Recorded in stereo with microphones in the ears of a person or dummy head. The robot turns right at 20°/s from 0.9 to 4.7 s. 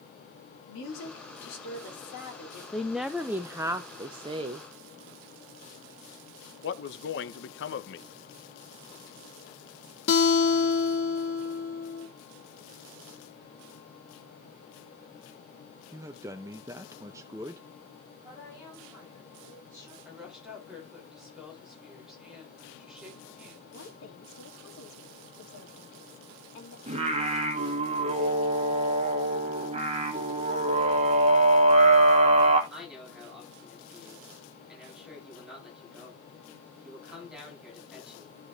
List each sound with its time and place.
0.7 s a woman speaking: 95° left, 3 m; by 2.6 s 130° left, 3 m
2.7 s a woman speaking: straight behind, 0.6 m; by 4.7 s 140° right, 0.6 m
6.6 s a man speaking: 65° left (ahead or behind), 0.8 m
10.1 s a guitar: 65° left (ahead or behind), 1.8 m
15.9 s a man speaking: 15° right (ahead or behind), 0.6 m
18.2 s a woman speaking: 20° right (ahead or behind), 8 m
20.1 s a woman speaking: 5° right (ahead or behind), 4 m
23.7 s a woman speaking: 85° left, 2 m
26.9 s singing: 40° right (ahead or behind), 1.7 m
32.7 s a man speaking: 5° right (ahead or behind), 9 m